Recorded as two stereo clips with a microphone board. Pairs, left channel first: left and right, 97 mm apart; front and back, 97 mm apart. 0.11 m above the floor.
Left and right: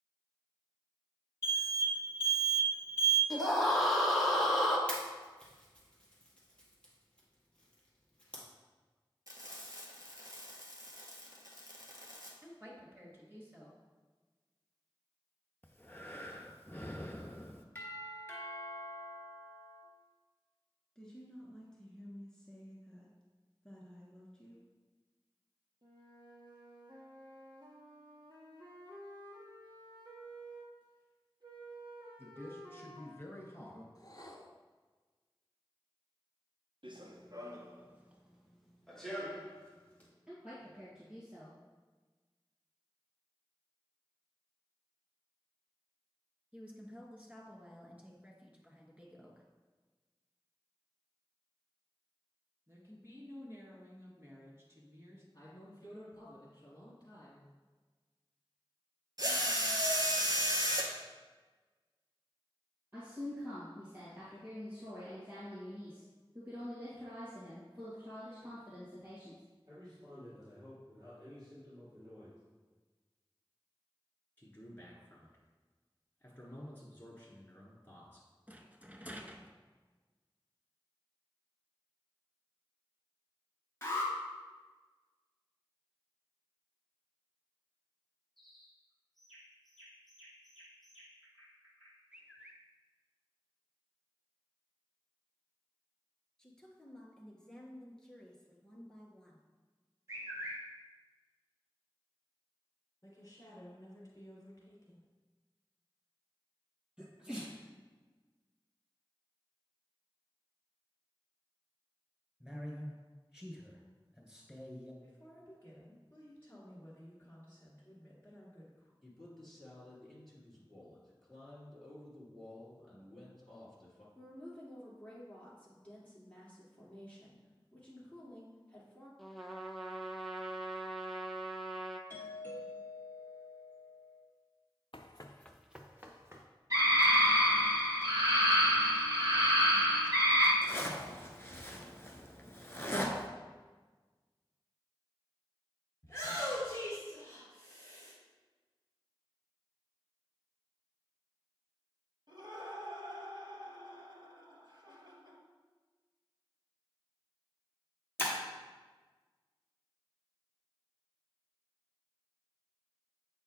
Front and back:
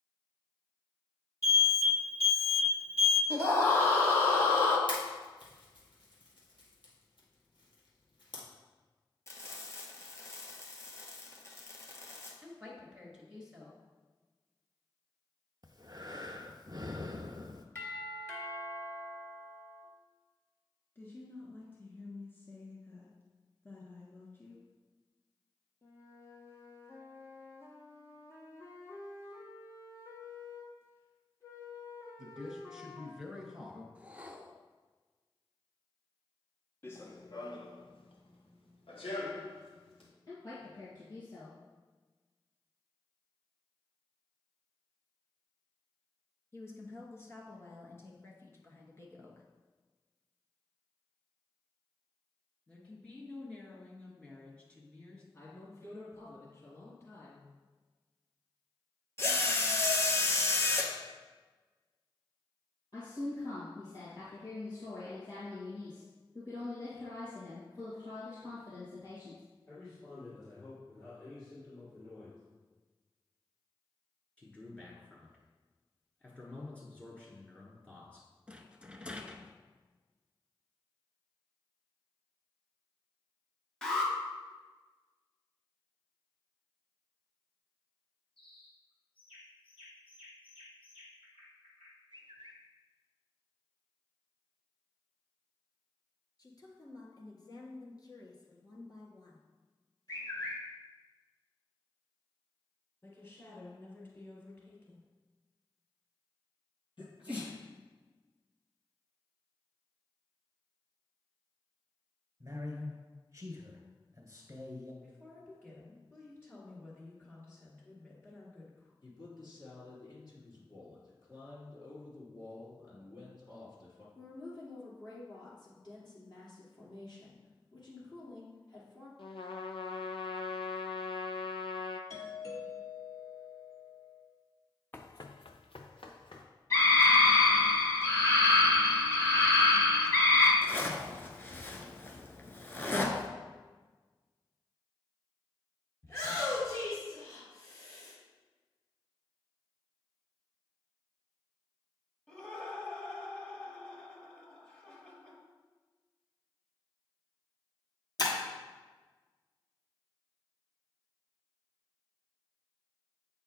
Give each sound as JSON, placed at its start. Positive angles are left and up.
{"t": 1.4, "sound": "an alarm", "azimuth_deg": 40, "distance_m": 1.2}
{"t": 3.3, "sound": "a scream", "azimuth_deg": 0, "distance_m": 1.6}
{"t": 4.9, "sound": "a pop", "azimuth_deg": 15, "distance_m": 1.9}
{"t": 9.3, "sound": "frying", "azimuth_deg": -50, "distance_m": 1.3}
{"t": 12.4, "sound": "a woman speaking", "azimuth_deg": -110, "distance_m": 1.6}
{"t": 15.6, "sound": "breathing", "azimuth_deg": 155, "distance_m": 0.6}
{"t": 17.8, "sound": "a doorbell", "azimuth_deg": 45, "distance_m": 1.9}
{"t": 20.9, "sound": "a woman speaking", "azimuth_deg": 20, "distance_m": 1.2}
{"t": 25.8, "sound": "a flute", "azimuth_deg": -55, "distance_m": 1.3}
{"t": 32.2, "sound": "a man speaking", "azimuth_deg": 105, "distance_m": 1.3}
{"t": 34.0, "sound": "a whoosh", "azimuth_deg": 110, "distance_m": 0.6}
{"t": 36.8, "sound": "running footsteps", "azimuth_deg": -65, "distance_m": 1.1}
{"t": 40.3, "sound": "a woman speaking", "azimuth_deg": -10, "distance_m": 1.9}
{"t": 46.5, "sound": "a woman speaking", "azimuth_deg": -30, "distance_m": 1.2}
{"t": 52.7, "sound": "a woman speaking", "azimuth_deg": -65, "distance_m": 1.5}
{"t": 55.3, "sound": "a man speaking", "azimuth_deg": 55, "distance_m": 3.0}
{"t": 59.2, "sound": "a drill", "azimuth_deg": -55, "distance_m": 0.9}
{"t": 62.9, "sound": "a woman speaking", "azimuth_deg": -30, "distance_m": 2.0}
{"t": 69.7, "sound": "a man speaking", "azimuth_deg": -50, "distance_m": 3.0}
{"t": 74.4, "sound": "a man speaking", "azimuth_deg": 55, "distance_m": 1.1}
{"t": 78.5, "sound": "a rattle", "azimuth_deg": -125, "distance_m": 0.5}
{"t": 83.8, "sound": "an alarm", "azimuth_deg": 70, "distance_m": 1.5}
{"t": 88.4, "sound": "a bird", "azimuth_deg": 0, "distance_m": 1.9}
{"t": 92.1, "sound": "a bird", "azimuth_deg": -165, "distance_m": 0.9}
{"t": 96.4, "sound": "a woman speaking", "azimuth_deg": 10, "distance_m": 1.6}
{"t": 100.1, "sound": "a bird", "azimuth_deg": -35, "distance_m": 2.0}
{"t": 103.0, "sound": "a woman speaking", "azimuth_deg": 50, "distance_m": 3.0}
{"t": 107.0, "sound": "a sneeze", "azimuth_deg": -10, "distance_m": 2.5}
{"t": 112.4, "sound": "a man speaking", "azimuth_deg": -170, "distance_m": 1.4}
{"t": 115.0, "sound": "a woman speaking", "azimuth_deg": 45, "distance_m": 1.9}
{"t": 119.0, "sound": "a man speaking", "azimuth_deg": 5, "distance_m": 2.5}
{"t": 124.2, "sound": "a woman speaking", "azimuth_deg": 20, "distance_m": 3.0}
{"t": 129.2, "sound": "a trumpet", "azimuth_deg": 0, "distance_m": 0.6}
{"t": 132.1, "sound": "a doorbell", "azimuth_deg": 25, "distance_m": 2.5}
{"t": 134.9, "sound": "running footsteps", "azimuth_deg": 70, "distance_m": 0.6}
{"t": 136.7, "sound": "a scream", "azimuth_deg": -50, "distance_m": 2.5}
{"t": 140.6, "sound": "a zipper", "azimuth_deg": 50, "distance_m": 0.9}
{"t": 146.0, "sound": "a shout", "azimuth_deg": 45, "distance_m": 2.5}
{"t": 152.3, "sound": "laughter", "azimuth_deg": -70, "distance_m": 2.5}
{"t": 158.2, "sound": "breaking glass", "azimuth_deg": 30, "distance_m": 1.6}